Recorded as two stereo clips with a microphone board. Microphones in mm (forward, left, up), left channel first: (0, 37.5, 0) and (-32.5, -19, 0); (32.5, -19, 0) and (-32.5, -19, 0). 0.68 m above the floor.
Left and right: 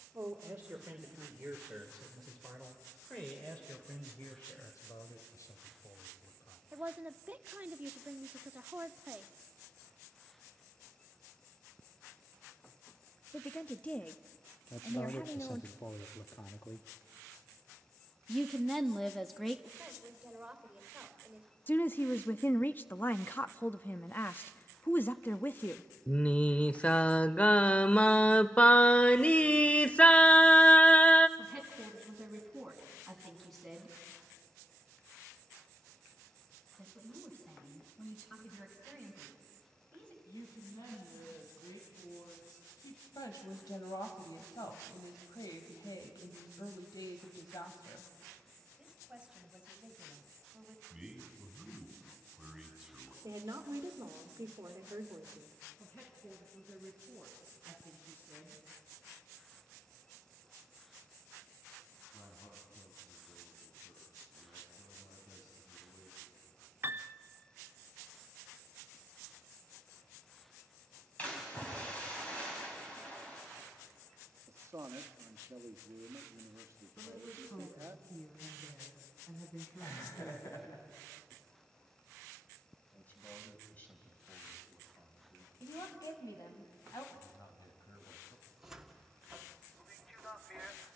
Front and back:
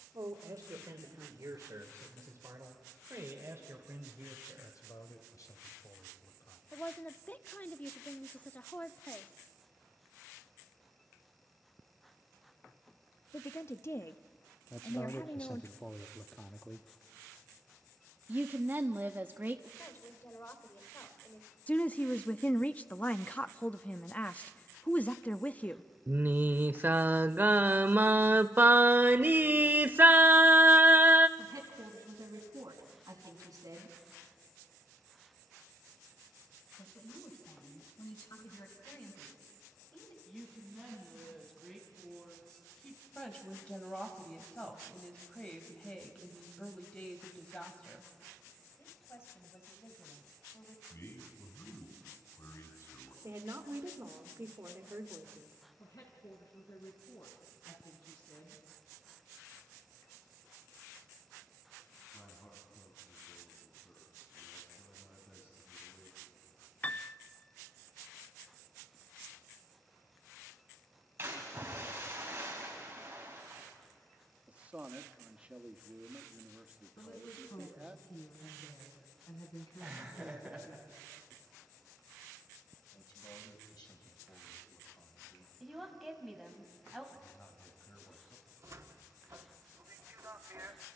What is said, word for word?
Oh, ask your friend to come here, sir, said Missus Bartle. Pray, ask your friend here, sir. That's about it, the second chorus would come. It wasn't a bit kind of you to bring me to such a horrid place. They began to dig. That's and about it, the second chorus laconically. You can then live as great... As soon as he was within reach, the lion caught hold of him and asked, "Who is up there with you?" Ni sa ga ma pa ni sa. The head quarters was a report, I think he said. That's what you were saying when you talked of your experiences. You can then live as great or keep fresh with generosity itself in his prey from Haig in his early days of disaster. This question was ridiculous. Me or who? Queried Sir William. They had not waited long before they heard voices. The headquarters was a report, I think he said. My heart felt as though it would burst, and I tried my best to get away from it. Sonnet on Shelley's room at University College. Here and there, and have been trying. That's about it, the second chorus laconically. If you won't give me them, oh. Not yet clear what took. Do not fear.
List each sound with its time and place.
0.1 s a man speaking: 175° left, 2.5 m; by 4.7 s 120° left, 3 m
4.6 s a man speaking: 30° left, 2.5 m
6.7 s a woman speaking: 60° right, 0.8 m
13.3 s a woman speaking: straight ahead, 0.7 m
14.7 s a man speaking: 65° left, 0.9 m
18.3 s a woman speaking: 145° left, 0.7 m
19.8 s a woman speaking: 45° right, 3 m
21.7 s a woman speaking: 40° left, 0.6 m
26.1 s singing: 130° left, 0.5 m
31.4 s a woman speaking: 150° left, 5 m
36.8 s a woman speaking: 5° right, 3.5 m
40.3 s a woman speaking: 85° left, 6 m
43.1 s a woman speaking: 75° left, 3.5 m
48.8 s a woman speaking: 40° right, 3.5 m
50.9 s a man speaking: 30° right, 5.5 m
53.2 s a woman speaking: 150° right, 1.8 m
55.8 s a woman speaking: straight ahead, 7.5 m
62.1 s a man speaking: 60° left, 5 m
66.8 s a piano: 65° right, 0.6 m
71.2 s a splash: 125° left, 6 m
74.5 s a man speaking: 115° right, 1.2 m
77.0 s a woman speaking: 5° left, 5 m
79.8 s laughter: 105° left, 4.5 m
82.9 s a man speaking: 5° right, 4 m
85.6 s a woman speaking: 90° left, 4 m
87.1 s a man speaking: 50° left, 4.5 m
88.5 s a cupboard door: 160° left, 1.7 m
89.8 s a man speaking: 140° left, 1.7 m